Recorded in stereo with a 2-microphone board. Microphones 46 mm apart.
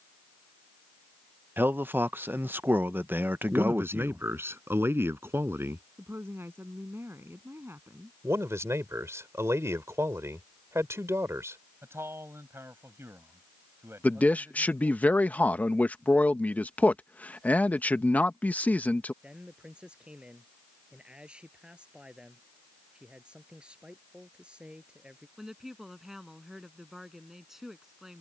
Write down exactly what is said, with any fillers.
Tell the fox and the squirrel that they are to go with you. One of his neighbors, a lady of quality, supposing I suddenly marry, it may happen. One of his neighbors, a lady of quality, had two daughters. A tall and powerful Huron. The dish should be very hot on which broiled meat is put, and it should not be seasoned till... Then the princess came in, and as she passed by them, she had something spiteful to say to every... When the people of Hamel heard of the bargain, they too exclaimed,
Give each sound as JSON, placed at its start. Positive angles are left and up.
{"t": 1.6, "sound": "a man speaking", "side_deg": -45}
{"t": 3.5, "sound": "a man speaking", "side_deg": -55}
{"t": 6.0, "sound": "a woman speaking", "side_deg": -60}
{"t": 8.2, "sound": "a man speaking", "side_deg": -85}
{"t": 11.8, "sound": "a man speaking", "side_deg": -65}
{"t": 14.0, "sound": "a man speaking", "side_deg": 35}
{"t": 19.2, "sound": "a man speaking", "side_deg": -20}
{"t": 25.4, "sound": "a woman speaking", "side_deg": -5}